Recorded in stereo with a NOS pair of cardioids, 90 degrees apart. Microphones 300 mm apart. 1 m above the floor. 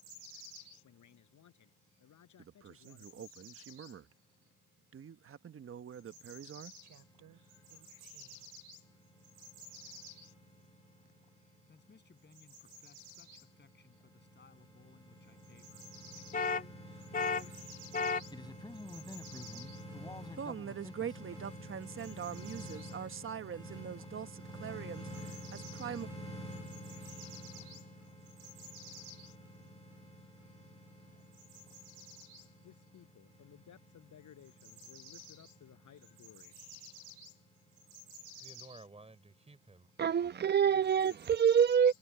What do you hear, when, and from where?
0.8 s a man speaking: 65° left
2.4 s a man speaking: 45° right
6.8 s a woman speaking: 70° right
11.7 s a man speaking: 35° left
16.3 s an alarm: 25° left
18.3 s a man speaking: 15° left
20.4 s a woman speaking: 40° right
32.6 s a man speaking: 65° left
38.4 s a man speaking: 20° right
40.0 s singing: 35° right